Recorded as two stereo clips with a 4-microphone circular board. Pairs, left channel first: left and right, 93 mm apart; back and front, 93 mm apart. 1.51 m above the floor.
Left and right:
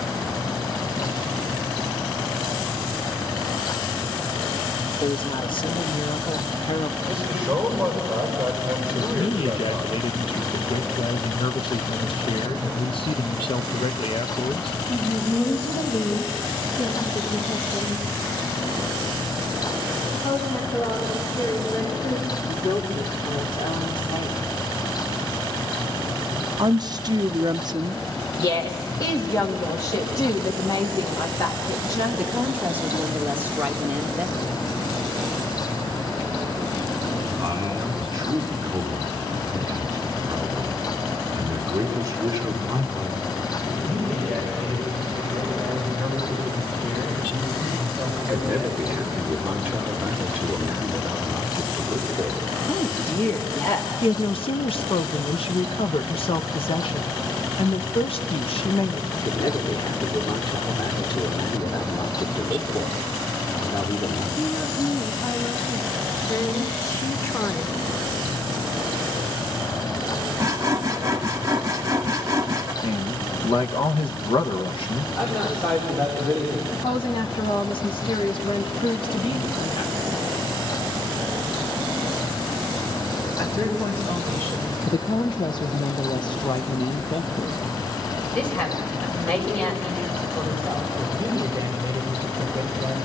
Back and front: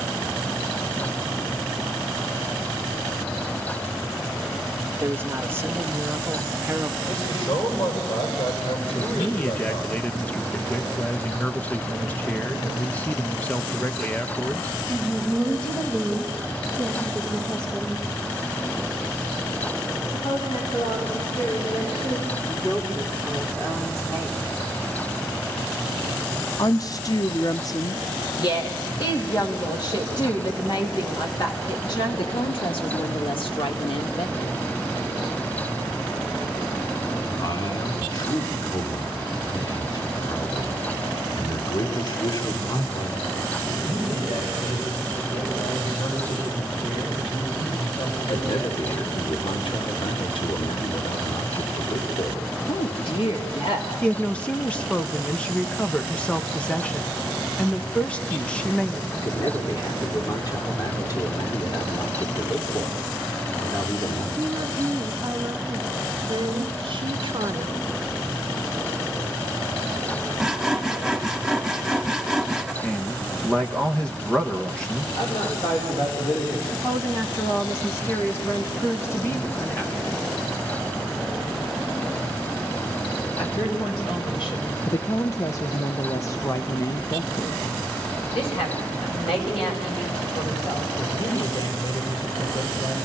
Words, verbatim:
There is not a single miracle, parable. So much God got them to really ejaculated and she was quit, driving nervously from his chair and reseating herself directly afterwards. Did you really believe that I did not husband? How did I fill out the spirit directly? Guilty of Alan's life. I'm Stu Remsen. Yes, these young girls shit do look amazing like that picture. The contrast was nonetheless striking and effective. Ah, that was truly cold. And the greatest wish of my life. I could never be happy with my child married to a man that I wanted to live for. Oh dear, yeah. He had no sooner spoken than she recovered her self-possession. And the first use she made. I could never be happy with my child married to a man that I wanted to live for. Now we will not. Do not use high weapons. Then she tried. And, like all his brother Russian, I'm not excited about the video. Supposing, after all, this mysterious wench proves to be unhappy. At third point salvation. The contrast was nonetheless striking and effective. This happened, making out for himself.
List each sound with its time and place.
5.0 s a woman speaking: 65° left, 1.1 m
7.1 s a man speaking: 165° right, 6 m
8.9 s a man speaking: 110° left, 1.0 m
14.9 s a woman speaking: 105° left, 4 m
20.1 s a woman speaking: 145° left, 5 m
22.4 s a woman speaking: 120° left, 3.5 m
26.6 s a woman speaking: 130° right, 0.6 m
28.4 s a woman speaking: 140° left, 3.5 m
32.1 s a woman speaking: 160° right, 2.0 m
37.4 s a man speaking: 145° right, 4 m
43.6 s a man speaking: 175° left, 7 m
48.2 s a man speaking: 160° right, 3 m
52.7 s a woman speaking: 155° left, 3 m
54.0 s a woman speaking: 105° left, 1.2 m
59.1 s a man speaking: 130° left, 4 m
64.4 s a woman speaking: 65° left, 1.7 m
66.2 s a woman speaking: 30° left, 1.5 m
70.4 s sawing: 85° right, 1.1 m
72.8 s a man speaking: 100° left, 1.3 m
75.2 s a man speaking: 165° left, 5.5 m
76.7 s a woman speaking: 115° left, 1.8 m
83.4 s a woman speaking: 155° left, 6 m
84.8 s a woman speaking: 125° left, 0.9 m
88.3 s a woman speaking: 165° left, 7 m
91.0 s a man speaking: 145° right, 7.5 m